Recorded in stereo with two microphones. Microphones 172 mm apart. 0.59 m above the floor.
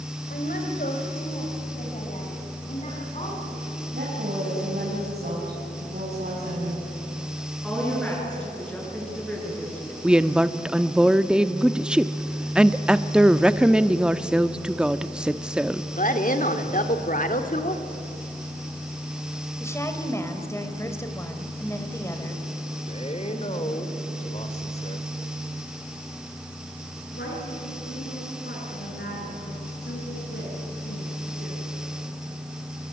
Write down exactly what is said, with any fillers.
Definitely, and that means salt, more salt and all your rats to jump into the river with you. We embarked on board a good ship, and after recommending ourselves to God, set sail. Butt in on a double bridal tour? The Shaggy Man stared first at one and then at the other. Say no, Sebastian said. Right, we can fight in a battle.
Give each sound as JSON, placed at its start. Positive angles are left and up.
{"t": 0.3, "sound": "a woman speaking", "side_deg": 65, "distance_m": 2.5}
{"t": 3.9, "sound": "a woman speaking", "side_deg": -65, "distance_m": 5.5}
{"t": 7.6, "sound": "a woman speaking", "side_deg": 5, "distance_m": 8.0}
{"t": 10.0, "sound": "a woman speaking", "side_deg": -5, "distance_m": 0.6}
{"t": 15.9, "sound": "a woman speaking", "side_deg": 55, "distance_m": 1.9}
{"t": 19.6, "sound": "a woman speaking", "side_deg": 15, "distance_m": 2.5}
{"t": 22.9, "sound": "a man speaking", "side_deg": 40, "distance_m": 2.5}
{"t": 27.1, "sound": "a woman speaking", "side_deg": 85, "distance_m": 8.5}